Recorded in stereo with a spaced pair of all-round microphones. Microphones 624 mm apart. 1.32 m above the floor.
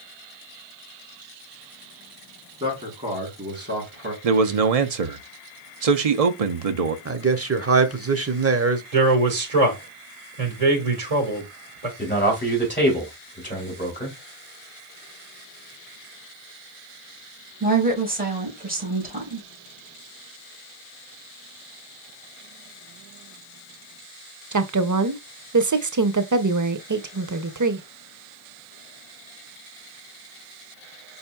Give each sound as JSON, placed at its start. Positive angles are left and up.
{"t": 2.6, "sound": "a man speaking", "side_deg": -10, "distance_m": 3.5}
{"t": 4.2, "sound": "a man speaking", "side_deg": -75, "distance_m": 0.8}
{"t": 7.0, "sound": "a man speaking", "side_deg": -25, "distance_m": 0.7}
{"t": 8.9, "sound": "a man speaking", "side_deg": -80, "distance_m": 1.9}
{"t": 12.0, "sound": "a man speaking", "side_deg": 20, "distance_m": 2.5}
{"t": 17.6, "sound": "a woman speaking", "side_deg": -15, "distance_m": 3.5}
{"t": 24.5, "sound": "a woman speaking", "side_deg": -30, "distance_m": 0.6}